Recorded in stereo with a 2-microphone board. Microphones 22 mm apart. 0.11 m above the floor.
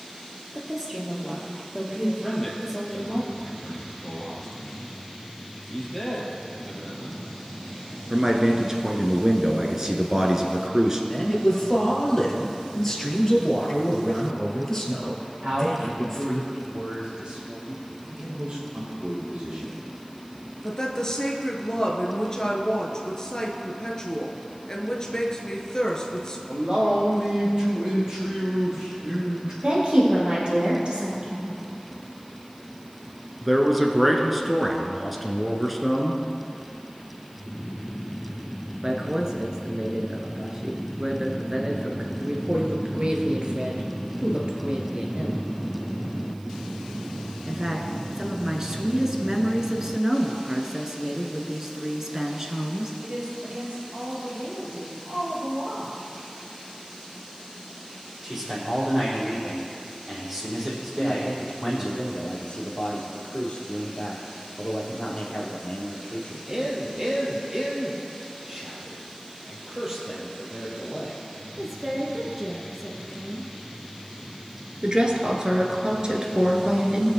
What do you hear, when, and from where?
0.5 s a woman speaking: 10° right (ahead or behind), 2.5 m
2.2 s a man speaking: 10° left (ahead or behind), 2.5 m
8.1 s a man speaking: 25° right (ahead or behind), 1.3 m
11.1 s a man speaking: 10° left (ahead or behind), 2.5 m
15.4 s a man speaking: 55° right (ahead or behind), 3.5 m
17.7 s a man speaking: 55° right (ahead or behind), 3 m
20.6 s a woman speaking: 30° left (ahead or behind), 1.5 m
26.5 s a man speaking: 45° right (ahead or behind), 3 m
29.6 s a woman speaking: 45° right (ahead or behind), 3 m
33.4 s a man speaking: centre (ahead or behind), 1.3 m
38.8 s a man speaking: 25° right (ahead or behind), 1.2 m
42.2 s a woman speaking: 45° right (ahead or behind), 1.7 m
47.5 s a woman speaking: 20° right (ahead or behind), 1.2 m
53.0 s a woman speaking: 55° right (ahead or behind), 3 m
58.2 s a man speaking: 15° right (ahead or behind), 4 m
61.0 s a man speaking: 50° left (ahead or behind), 2.5 m
66.5 s a man speaking: 25° right (ahead or behind), 3 m
71.6 s a woman speaking: 10° right (ahead or behind), 1.1 m
74.8 s a woman speaking: 40° right (ahead or behind), 1.5 m